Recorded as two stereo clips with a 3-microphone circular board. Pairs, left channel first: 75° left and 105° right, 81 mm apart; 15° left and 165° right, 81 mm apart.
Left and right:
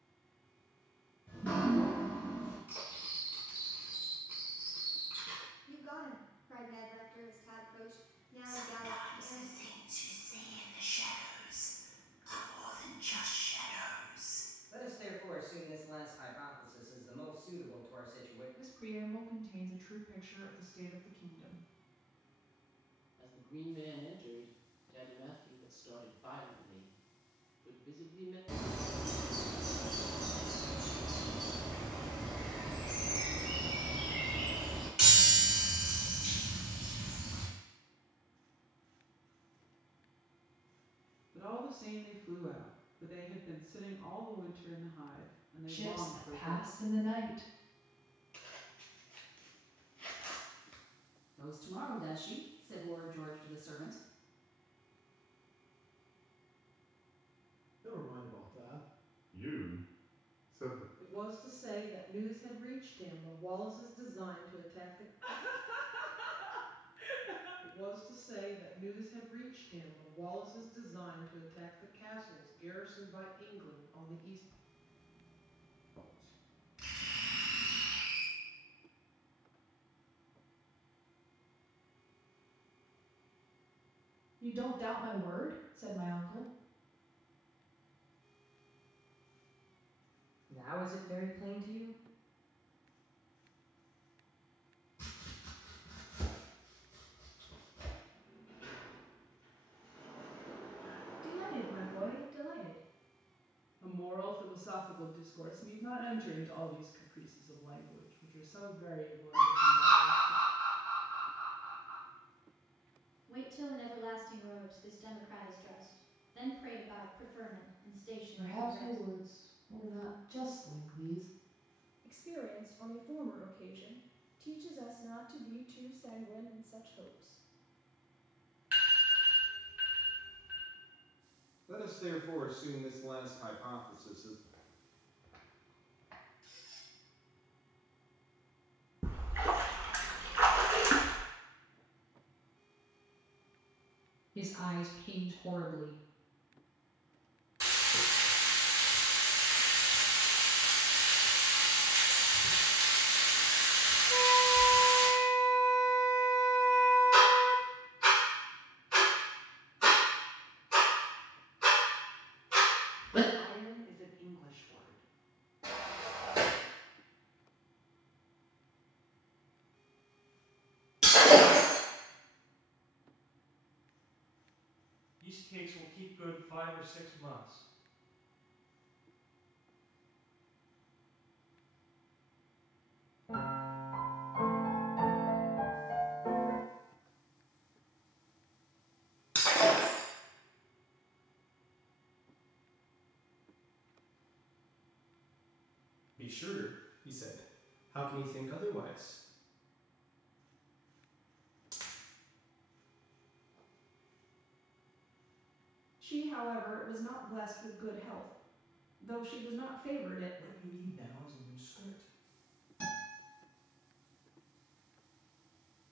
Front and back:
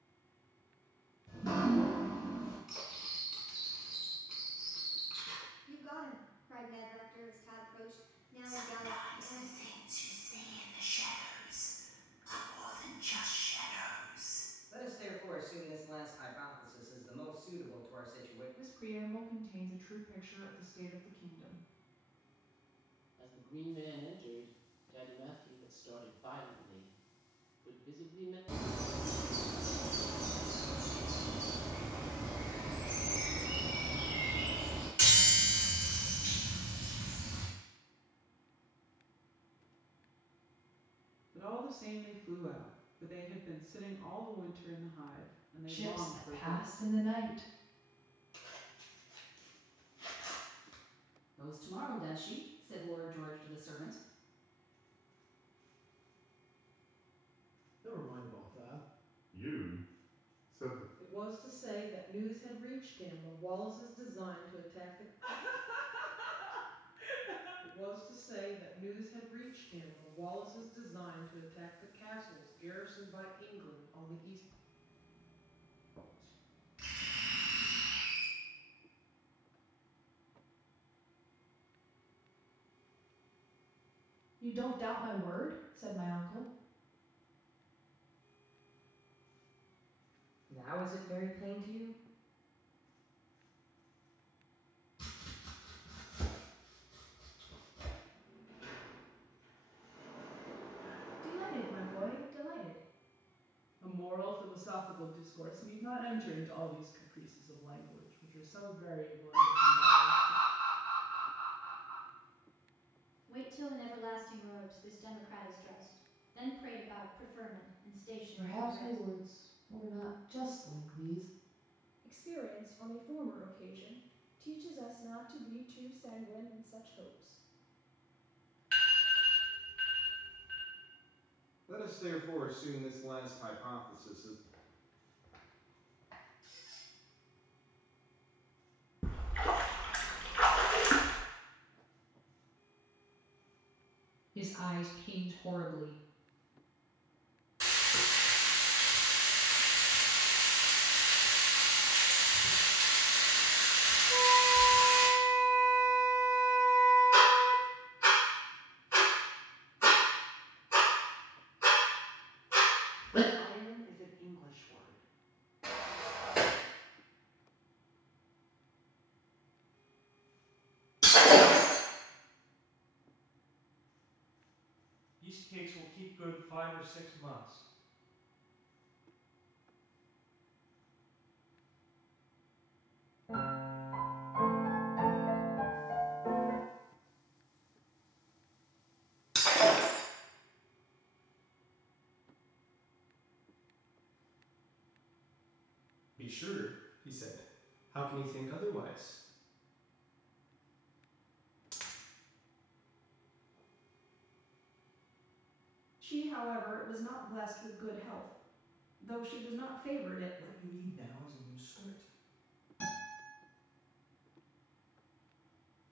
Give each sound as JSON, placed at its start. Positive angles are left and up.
{"t": 1.3, "sound": "dripping", "azimuth_deg": 10, "distance_m": 0.8}
{"t": 2.7, "sound": "cutlery clinking", "azimuth_deg": -90, "distance_m": 0.7}
{"t": 5.7, "sound": "a woman speaking", "azimuth_deg": 70, "distance_m": 1.2}
{"t": 8.4, "sound": "whispering", "azimuth_deg": 35, "distance_m": 1.1}
{"t": 14.7, "sound": "a man speaking", "azimuth_deg": -65, "distance_m": 1.5}
{"t": 18.6, "sound": "a woman speaking", "azimuth_deg": 5, "distance_m": 1.1}
{"t": 23.2, "sound": "a woman speaking", "azimuth_deg": -20, "distance_m": 1.9}
{"t": 28.5, "sound": "a bird", "azimuth_deg": 160, "distance_m": 0.9}
{"t": 35.0, "sound": "a chime", "azimuth_deg": -25, "distance_m": 1.4}
{"t": 41.3, "sound": "a woman speaking", "azimuth_deg": -150, "distance_m": 1.4}
{"t": 45.7, "sound": "a woman speaking", "azimuth_deg": -100, "distance_m": 1.8}
{"t": 48.3, "sound": "a zipper", "azimuth_deg": 0, "distance_m": 0.7}
{"t": 51.4, "sound": "a woman speaking", "azimuth_deg": -15, "distance_m": 1.3}
{"t": 57.8, "sound": "a man speaking", "azimuth_deg": -105, "distance_m": 1.4}
{"t": 59.3, "sound": "a man speaking", "azimuth_deg": 10, "distance_m": 1.9}
{"t": 61.0, "sound": "a woman speaking", "azimuth_deg": -25, "distance_m": 1.7}
{"t": 65.2, "sound": "laughter", "azimuth_deg": 10, "distance_m": 1.9}
{"t": 67.6, "sound": "a woman speaking", "azimuth_deg": -5, "distance_m": 2.0}
{"t": 74.5, "sound": "writing", "azimuth_deg": 175, "distance_m": 1.1}
{"t": 84.4, "sound": "a woman speaking", "azimuth_deg": -50, "distance_m": 1.6}
{"t": 90.5, "sound": "a man speaking", "azimuth_deg": -65, "distance_m": 1.2}
{"t": 95.0, "sound": "chopping", "azimuth_deg": 15, "distance_m": 1.1}
{"t": 98.1, "sound": "a sliding door", "azimuth_deg": 25, "distance_m": 1.4}
{"t": 101.2, "sound": "a woman speaking", "azimuth_deg": -170, "distance_m": 1.2}
{"t": 103.8, "sound": "a woman speaking", "azimuth_deg": 35, "distance_m": 1.6}
{"t": 109.3, "sound": "a scream", "azimuth_deg": 45, "distance_m": 1.7}
{"t": 113.3, "sound": "a woman speaking", "azimuth_deg": -10, "distance_m": 1.6}
{"t": 118.4, "sound": "a woman speaking", "azimuth_deg": -100, "distance_m": 1.5}
{"t": 122.0, "sound": "a woman speaking", "azimuth_deg": -30, "distance_m": 1.7}
{"t": 128.7, "sound": "an alarm", "azimuth_deg": -50, "distance_m": 1.3}
{"t": 131.7, "sound": "a man speaking", "azimuth_deg": -30, "distance_m": 1.5}
{"t": 134.4, "sound": "footsteps", "azimuth_deg": -70, "distance_m": 0.9}
{"t": 136.4, "sound": "a squeak", "azimuth_deg": -5, "distance_m": 1.1}
{"t": 139.0, "sound": "a splash", "azimuth_deg": -55, "distance_m": 0.5}
{"t": 144.3, "sound": "a woman speaking", "azimuth_deg": 25, "distance_m": 1.8}
{"t": 147.6, "sound": "frying", "azimuth_deg": -130, "distance_m": 0.9}
{"t": 154.1, "sound": "a flute", "azimuth_deg": 40, "distance_m": 0.5}
{"t": 157.1, "sound": "ticking", "azimuth_deg": 5, "distance_m": 1.5}
{"t": 163.4, "sound": "a woman speaking", "azimuth_deg": -15, "distance_m": 2.0}
{"t": 165.6, "sound": "a sliding door", "azimuth_deg": -80, "distance_m": 0.9}
{"t": 171.0, "sound": "breaking glass", "azimuth_deg": -20, "distance_m": 1.5}
{"t": 175.2, "sound": "a man speaking", "azimuth_deg": 55, "distance_m": 1.3}
{"t": 183.3, "sound": "a piano", "azimuth_deg": 50, "distance_m": 0.7}
{"t": 189.3, "sound": "breaking glass", "azimuth_deg": 95, "distance_m": 0.5}
{"t": 196.2, "sound": "a man speaking", "azimuth_deg": 70, "distance_m": 1.1}
{"t": 201.7, "sound": "a dropped coin", "azimuth_deg": -60, "distance_m": 1.0}
{"t": 206.0, "sound": "a woman speaking", "azimuth_deg": -25, "distance_m": 1.4}
{"t": 210.4, "sound": "a man speaking", "azimuth_deg": 50, "distance_m": 1.3}
{"t": 212.8, "sound": "a guitar", "azimuth_deg": 35, "distance_m": 1.4}